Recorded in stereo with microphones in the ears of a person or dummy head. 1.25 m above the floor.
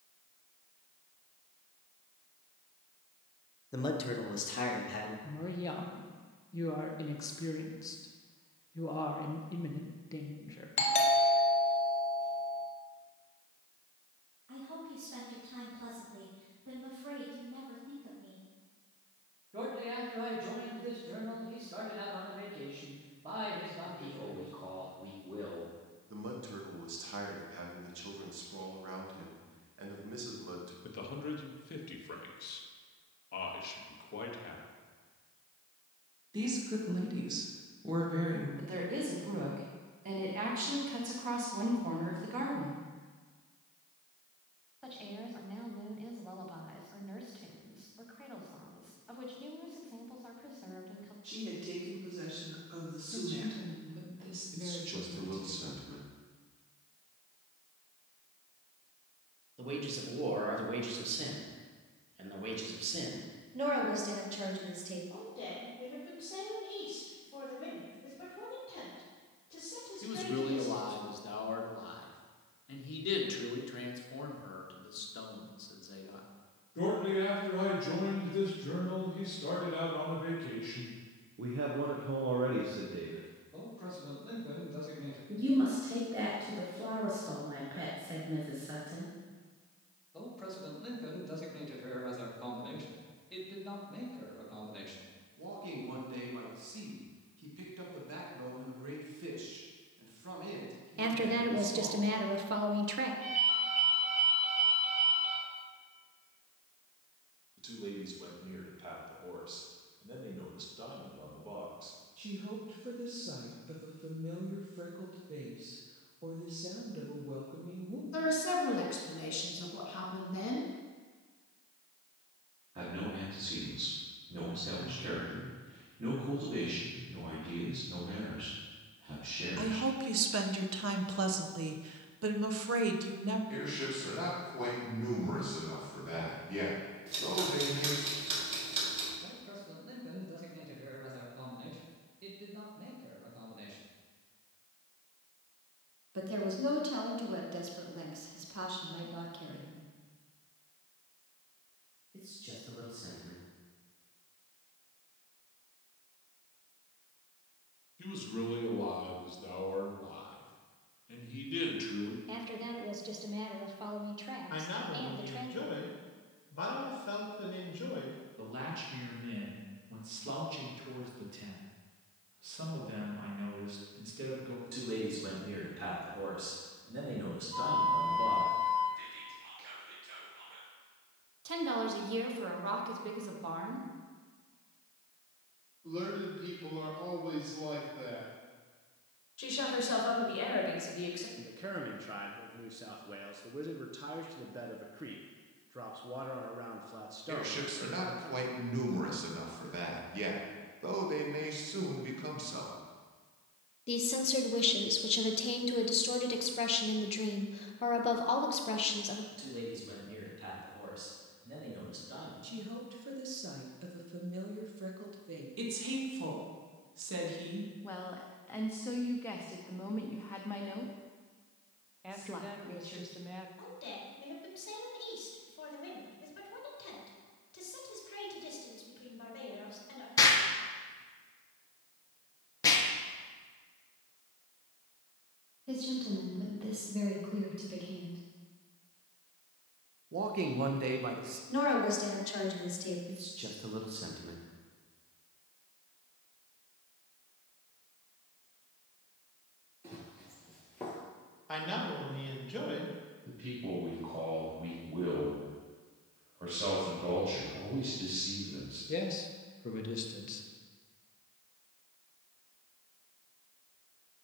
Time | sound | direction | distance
3.7 | a man speaking | 15° left (ahead or behind) | 0.6 m
5.2 | a woman speaking | 20° left (ahead or behind) | 0.9 m
10.8 | a doorbell | 30° left (ahead or behind) | 0.8 m
14.5 | a woman speaking | 60° right (ahead or behind) | 1.6 m
19.5 | a man speaking | 35° right (ahead or behind) | 1.4 m
23.9 | a man speaking | 25° right (ahead or behind) | 1.1 m
26.1 | a man speaking | 75° right (ahead or behind) | 1.2 m
30.8 | a man speaking | 55° left (ahead or behind) | 1.1 m
36.3 | a woman speaking | 20° right (ahead or behind) | 1.1 m
38.6 | a woman speaking | 45° right (ahead or behind) | 1.3 m
44.8 | a woman speaking | 5° right (ahead or behind) | 1.4 m
51.2 | a woman speaking | 40° right (ahead or behind) | 1.9 m
53.1 | a woman speaking | 55° right (ahead or behind) | 3 m
54.5 | a man speaking | 50° right (ahead or behind) | 1.7 m
59.6 | a man speaking | 35° right (ahead or behind) | 1.4 m
63.5 | a woman speaking | 40° right (ahead or behind) | 1.7 m
65.1 | a woman speaking | 25° left (ahead or behind) | 3 m
70.0 | a man speaking | 75° left (ahead or behind) | 1.2 m
76.8 | a man speaking | 70° left (ahead or behind) | 3 m
81.4 | a man speaking | 55° right (ahead or behind) | 0.6 m
83.5 | a man speaking | 15° right (ahead or behind) | 2.5 m
85.3 | a woman speaking | 25° right (ahead or behind) | 2.5 m
90.1 | a man speaking | centre (ahead or behind) | 2 m
95.4 | a man speaking | 85° right | 1.7 m
101.0 | a woman speaking | 50° right (ahead or behind) | 0.7 m
103.2 | a ringtone | 40° right (ahead or behind) | 2.5 m
107.6 | a man speaking | 25° right (ahead or behind) | 1.7 m
112.2 | a woman speaking | 40° right (ahead or behind) | 1.0 m
118.1 | a woman speaking | 75° left (ahead or behind) | 1.8 m
122.8 | a man speaking | 40° right (ahead or behind) | 1.7 m
129.6 | a woman speaking | 65° right (ahead or behind) | 0.7 m
133.5 | a man speaking | 5° right (ahead or behind) | 3 m
137.1 | ticking | 30° right (ahead or behind) | 2 m
139.2 | a man speaking | 40° right (ahead or behind) | 1.2 m
146.2 | a woman speaking | 75° right (ahead or behind) | 1.3 m
152.1 | a man speaking | 25° right (ahead or behind) | 2.5 m
158.0 | a man speaking | 45° left (ahead or behind) | 1.4 m
162.3 | a woman speaking | 20° right (ahead or behind) | 1.0 m
164.5 | a man speaking | 75° left (ahead or behind) | 1.1 m
168.4 | a man speaking | 60° right (ahead or behind) | 1.8 m
174.7 | a man speaking | 65° right (ahead or behind) | 2.5 m
177.5 | a flute | 40° right (ahead or behind) | 1.5 m
179.0 | whispering | 50° right (ahead or behind) | 0.9 m
181.4 | a woman speaking | 70° right (ahead or behind) | 1.2 m
185.8 | a man speaking | 30° right (ahead or behind) | 3 m
189.4 | a woman speaking | 75° left (ahead or behind) | 1.0 m
191.4 | a man speaking | 15° right (ahead or behind) | 0.5 m
197.3 | a man speaking | 55° right (ahead or behind) | 1.2 m
203.9 | a woman speaking | 35° left (ahead or behind) | 0.8 m
209.3 | a man speaking | 50° right (ahead or behind) | 2.5 m
212.4 | a woman speaking | 60° right (ahead or behind) | 1.2 m
215.6 | a woman speaking | 70° right (ahead or behind) | 1.5 m
217.8 | a woman speaking | 10° left (ahead or behind) | 0.6 m
222.0 | a woman speaking | 5° right (ahead or behind) | 0.7 m
223.6 | a woman speaking | 65° left (ahead or behind) | 2 m
230.2 | an explosion | 20° left (ahead or behind) | 0.7 m
235.7 | a woman speaking | 30° right (ahead or behind) | 2 m
240.1 | a man speaking | 55° right (ahead or behind) | 0.7 m
241.5 | a woman speaking | 75° left (ahead or behind) | 1.3 m
243.1 | a man speaking | 35° right (ahead or behind) | 0.7 m
249.8 | running footsteps | 20° right (ahead or behind) | 1.4 m
251.5 | a man speaking | centre (ahead or behind) | 1.6 m
253.2 | a man speaking | 40° right (ahead or behind) | 3 m
258.9 | a man speaking | 45° left (ahead or behind) | 0.9 m